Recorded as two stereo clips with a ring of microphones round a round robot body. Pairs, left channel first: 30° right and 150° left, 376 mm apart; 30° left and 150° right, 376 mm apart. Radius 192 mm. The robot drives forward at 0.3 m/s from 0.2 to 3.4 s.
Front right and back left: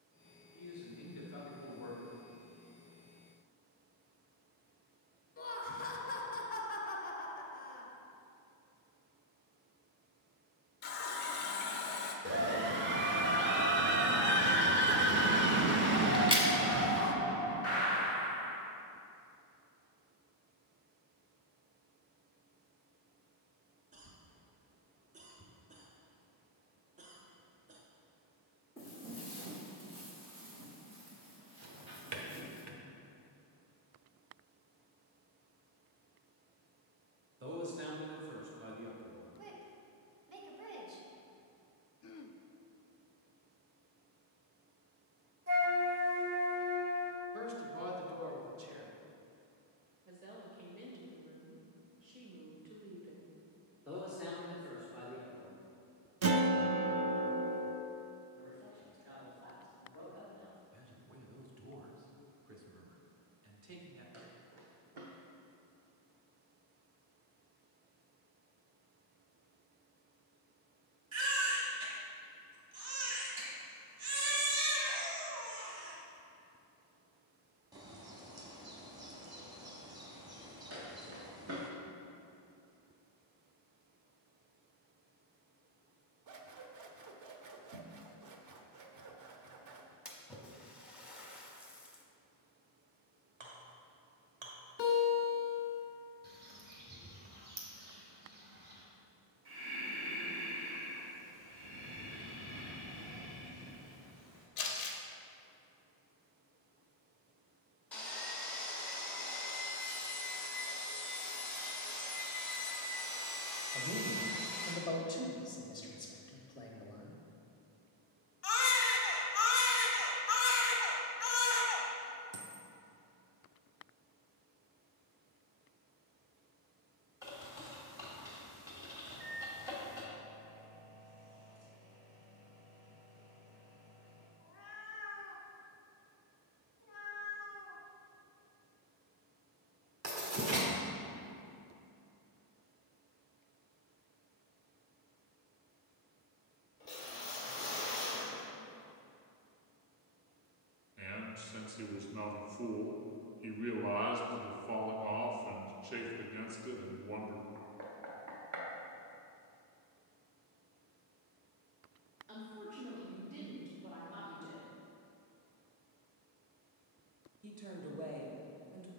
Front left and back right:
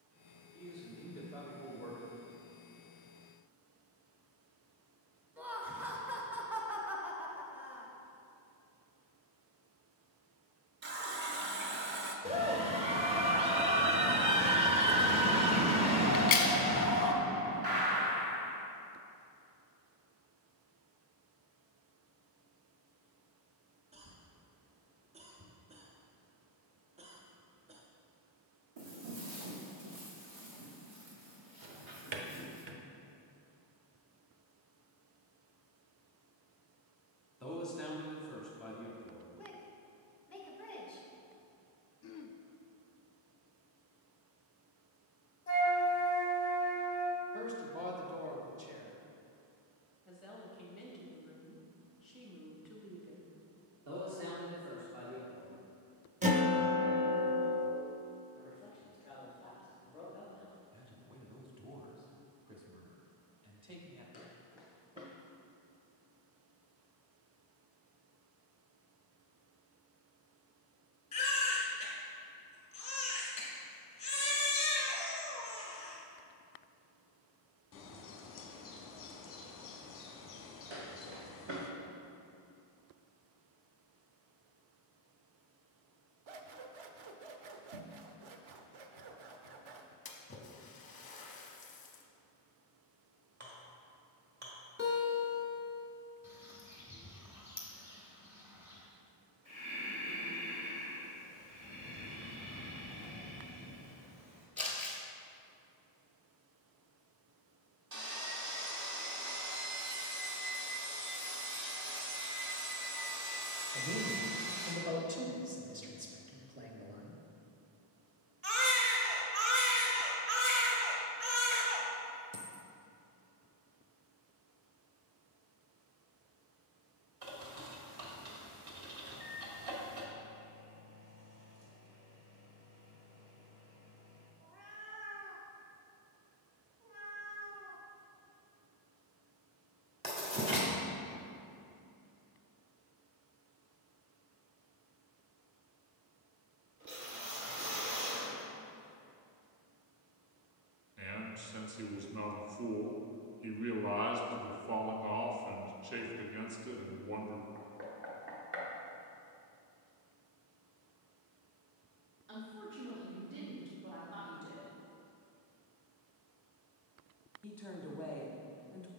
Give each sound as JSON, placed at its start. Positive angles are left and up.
{"t": 0.5, "sound": "a man speaking", "azimuth_deg": -45, "distance_m": 1.9}
{"t": 5.4, "sound": "laughter", "azimuth_deg": -70, "distance_m": 0.7}
{"t": 10.8, "sound": "a running tap", "azimuth_deg": -90, "distance_m": 0.6}
{"t": 12.2, "sound": "a scream", "azimuth_deg": 155, "distance_m": 0.8}
{"t": 16.1, "sound": "a crack", "azimuth_deg": 80, "distance_m": 0.9}
{"t": 17.6, "sound": "a gunshot", "azimuth_deg": -135, "distance_m": 2.5}
{"t": 23.9, "sound": "a cough", "azimuth_deg": 175, "distance_m": 0.6}
{"t": 28.8, "sound": "footsteps", "azimuth_deg": -125, "distance_m": 1.6}
{"t": 31.6, "sound": "a drawer", "azimuth_deg": -160, "distance_m": 0.8}
{"t": 37.4, "sound": "a man speaking", "azimuth_deg": 120, "distance_m": 1.2}
{"t": 39.4, "sound": "a woman speaking", "azimuth_deg": 115, "distance_m": 1.6}
{"t": 42.0, "sound": "throat clearing", "azimuth_deg": 0, "distance_m": 0.5}
{"t": 45.5, "sound": "a flute", "azimuth_deg": 95, "distance_m": 2.0}
{"t": 47.3, "sound": "a man speaking", "azimuth_deg": 155, "distance_m": 1.1}
{"t": 50.0, "sound": "a woman speaking", "azimuth_deg": 120, "distance_m": 0.9}
{"t": 53.9, "sound": "a man speaking", "azimuth_deg": -125, "distance_m": 1.2}
{"t": 56.2, "sound": "a guitar", "azimuth_deg": 150, "distance_m": 1.0}
{"t": 58.4, "sound": "a man speaking", "azimuth_deg": 100, "distance_m": 1.7}
{"t": 60.7, "sound": "a man speaking", "azimuth_deg": 145, "distance_m": 1.2}
{"t": 64.1, "sound": "footsteps", "azimuth_deg": 100, "distance_m": 1.2}
{"t": 71.1, "sound": "a baby crying", "azimuth_deg": 100, "distance_m": 1.7}
{"t": 77.7, "sound": "a bird", "azimuth_deg": 75, "distance_m": 0.8}
{"t": 80.7, "sound": "footsteps", "azimuth_deg": -155, "distance_m": 2.0}
{"t": 86.3, "sound": "scissors", "azimuth_deg": -165, "distance_m": 0.6}
{"t": 90.0, "sound": "a splash", "azimuth_deg": 65, "distance_m": 0.8}
{"t": 93.4, "sound": "a clink", "azimuth_deg": 145, "distance_m": 1.3}
{"t": 94.8, "sound": "a guitar", "azimuth_deg": -70, "distance_m": 1.4}
{"t": 96.2, "sound": "a bird", "azimuth_deg": 135, "distance_m": 1.1}
{"t": 99.5, "sound": "breathing", "azimuth_deg": 140, "distance_m": 2.0}
{"t": 104.6, "sound": "crumpling", "azimuth_deg": -55, "distance_m": 1.4}
{"t": 107.9, "sound": "sawing", "azimuth_deg": -115, "distance_m": 1.5}
{"t": 113.7, "sound": "a man speaking", "azimuth_deg": -100, "distance_m": 1.1}
{"t": 118.4, "sound": "a baby crying", "azimuth_deg": -85, "distance_m": 1.4}
{"t": 122.3, "sound": "a dropped coin", "azimuth_deg": 175, "distance_m": 0.6}
{"t": 127.2, "sound": "a bird", "azimuth_deg": -130, "distance_m": 1.3}
{"t": 129.1, "sound": "a microwave", "azimuth_deg": 160, "distance_m": 1.9}
{"t": 134.4, "sound": "a cat meowing", "azimuth_deg": -90, "distance_m": 0.9}
{"t": 140.0, "sound": "writing", "azimuth_deg": 145, "distance_m": 1.5}
{"t": 146.8, "sound": "a whoosh", "azimuth_deg": -110, "distance_m": 1.7}
{"t": 151.0, "sound": "a man speaking", "azimuth_deg": -175, "distance_m": 0.8}
{"t": 157.6, "sound": "knocking", "azimuth_deg": 165, "distance_m": 0.9}
{"t": 162.3, "sound": "a woman speaking", "azimuth_deg": -160, "distance_m": 1.1}
{"t": 167.4, "sound": "a woman speaking", "azimuth_deg": 110, "distance_m": 1.1}